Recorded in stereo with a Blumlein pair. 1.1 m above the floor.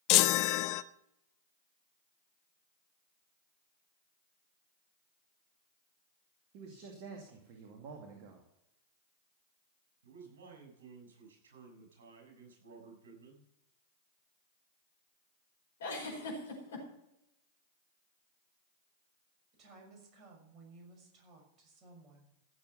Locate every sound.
0.1 s a chime: 40° left, 0.6 m
6.5 s a man speaking: 45° right, 2.5 m
10.0 s a man speaking: 65° right, 6.5 m
15.8 s a giggle: 60° left, 5.5 m
19.5 s a woman speaking: 35° right, 6 m